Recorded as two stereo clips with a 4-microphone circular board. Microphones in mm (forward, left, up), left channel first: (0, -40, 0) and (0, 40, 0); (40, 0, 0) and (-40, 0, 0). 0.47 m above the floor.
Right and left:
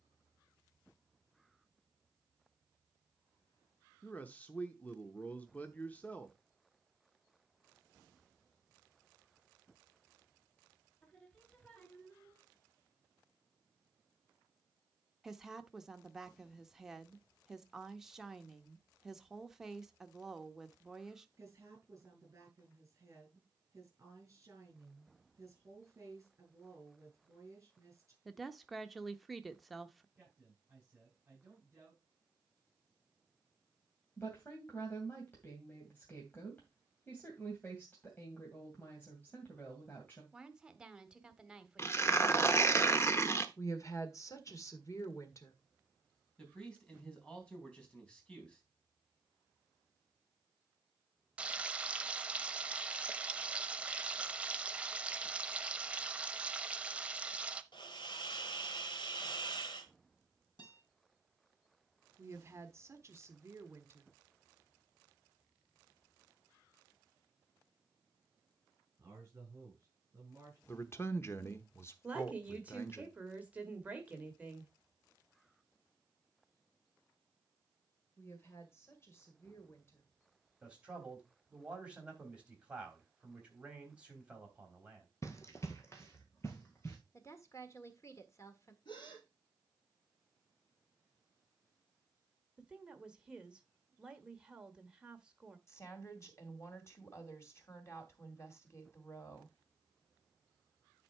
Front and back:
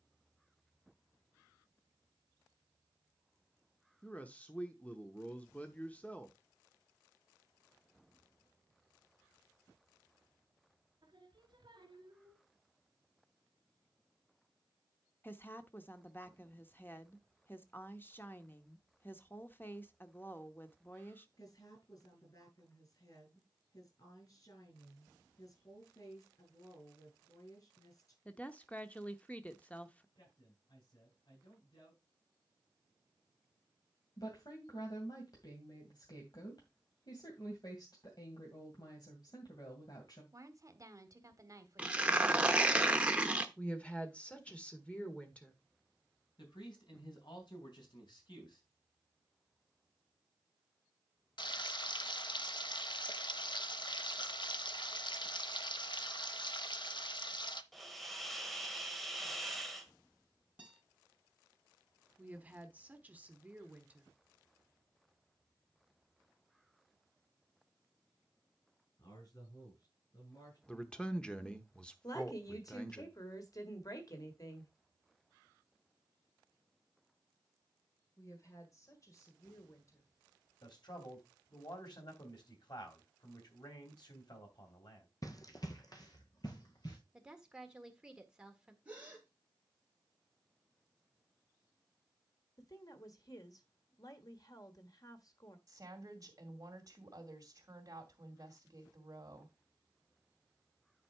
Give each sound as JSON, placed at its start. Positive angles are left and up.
{"t": 4.0, "sound": "a man speaking", "azimuth_deg": -45, "distance_m": 0.7}
{"t": 11.0, "sound": "singing", "azimuth_deg": -160, "distance_m": 2.0}
{"t": 15.2, "sound": "a woman speaking", "azimuth_deg": 10, "distance_m": 0.8}
{"t": 21.4, "sound": "a woman speaking", "azimuth_deg": 35, "distance_m": 6.0}
{"t": 28.2, "sound": "a woman speaking", "azimuth_deg": 0, "distance_m": 0.7}
{"t": 30.1, "sound": "a man speaking", "azimuth_deg": 25, "distance_m": 5.5}
{"t": 34.2, "sound": "a woman speaking", "azimuth_deg": -25, "distance_m": 2.5}
{"t": 40.3, "sound": "a woman speaking", "azimuth_deg": 165, "distance_m": 1.2}
{"t": 41.8, "sound": "tearing paper", "azimuth_deg": -115, "distance_m": 0.9}
{"t": 43.6, "sound": "a woman speaking", "azimuth_deg": -65, "distance_m": 1.7}
{"t": 46.4, "sound": "a man speaking", "azimuth_deg": -15, "distance_m": 3.5}
{"t": 51.4, "sound": "frying", "azimuth_deg": 15, "distance_m": 0.7}
{"t": 57.7, "sound": "a hiss", "azimuth_deg": -90, "distance_m": 1.3}
{"t": 60.6, "sound": "a guitar", "azimuth_deg": -110, "distance_m": 3.0}
{"t": 62.2, "sound": "a woman speaking", "azimuth_deg": 120, "distance_m": 1.1}
{"t": 69.0, "sound": "a man speaking", "azimuth_deg": 35, "distance_m": 5.5}
{"t": 70.7, "sound": "a man speaking", "azimuth_deg": -70, "distance_m": 0.9}
{"t": 72.0, "sound": "a woman speaking", "azimuth_deg": 25, "distance_m": 1.6}
{"t": 78.2, "sound": "a woman speaking", "azimuth_deg": -40, "distance_m": 1.8}
{"t": 80.6, "sound": "a man speaking", "azimuth_deg": 15, "distance_m": 3.5}
{"t": 85.2, "sound": "running footsteps", "azimuth_deg": -40, "distance_m": 1.3}
{"t": 87.1, "sound": "a woman speaking", "azimuth_deg": -105, "distance_m": 1.4}
{"t": 88.8, "sound": "a gasp", "azimuth_deg": -105, "distance_m": 2.5}
{"t": 92.6, "sound": "a woman speaking", "azimuth_deg": 15, "distance_m": 1.4}
{"t": 95.7, "sound": "a woman speaking", "azimuth_deg": -140, "distance_m": 2.5}